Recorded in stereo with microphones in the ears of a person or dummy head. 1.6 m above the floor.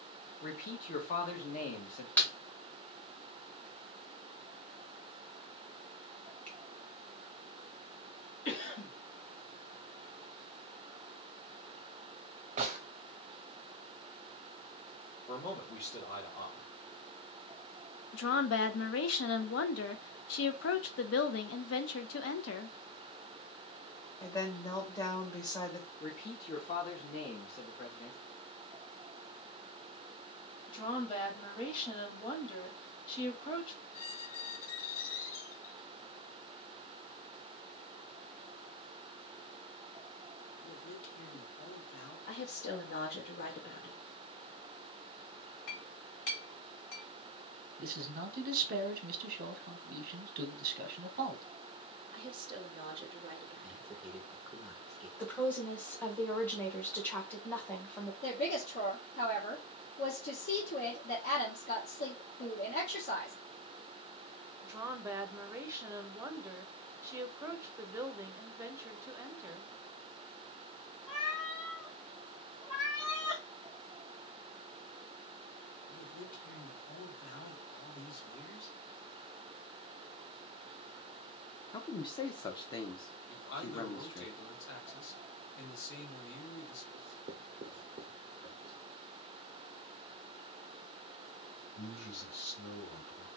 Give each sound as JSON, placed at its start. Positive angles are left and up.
{"t": 0.4, "sound": "a man speaking", "side_deg": 45, "distance_m": 0.9}
{"t": 2.2, "sound": "a snare drum", "side_deg": 5, "distance_m": 0.8}
{"t": 6.5, "sound": "a finger snap", "side_deg": 5, "distance_m": 1.4}
{"t": 8.4, "sound": "a cough", "side_deg": 80, "distance_m": 1.5}
{"t": 12.6, "sound": "a gunshot", "side_deg": -40, "distance_m": 0.6}
{"t": 15.3, "sound": "a man speaking", "side_deg": 35, "distance_m": 1.2}
{"t": 18.1, "sound": "a woman speaking", "side_deg": 70, "distance_m": 0.5}
{"t": 24.2, "sound": "a woman speaking", "side_deg": 20, "distance_m": 1.4}
{"t": 26.0, "sound": "a man speaking", "side_deg": 35, "distance_m": 0.8}
{"t": 30.7, "sound": "a woman speaking", "side_deg": 30, "distance_m": 1.1}
{"t": 33.9, "sound": "a squeak", "side_deg": 45, "distance_m": 1.4}
{"t": 40.6, "sound": "a man speaking", "side_deg": 65, "distance_m": 1.1}
{"t": 42.3, "sound": "a woman speaking", "side_deg": 55, "distance_m": 1.1}
{"t": 45.7, "sound": "a clink", "side_deg": 55, "distance_m": 1.4}
{"t": 47.8, "sound": "a man speaking", "side_deg": -50, "distance_m": 0.9}
{"t": 52.1, "sound": "a woman speaking", "side_deg": -30, "distance_m": 0.6}
{"t": 53.6, "sound": "a man speaking", "side_deg": -5, "distance_m": 1.4}
{"t": 55.2, "sound": "a woman speaking", "side_deg": 5, "distance_m": 0.9}
{"t": 58.2, "sound": "a woman speaking", "side_deg": 55, "distance_m": 1.3}
{"t": 64.6, "sound": "a woman speaking", "side_deg": -15, "distance_m": 0.6}
{"t": 71.1, "sound": "a cat meowing", "side_deg": 30, "distance_m": 1.3}
{"t": 75.9, "sound": "a man speaking", "side_deg": 60, "distance_m": 1.7}
{"t": 81.7, "sound": "a man speaking", "side_deg": 25, "distance_m": 0.6}
{"t": 83.3, "sound": "a man speaking", "side_deg": 75, "distance_m": 1.3}
{"t": 86.9, "sound": "writing", "side_deg": -30, "distance_m": 0.6}
{"t": 91.8, "sound": "a man speaking", "side_deg": 60, "distance_m": 1.6}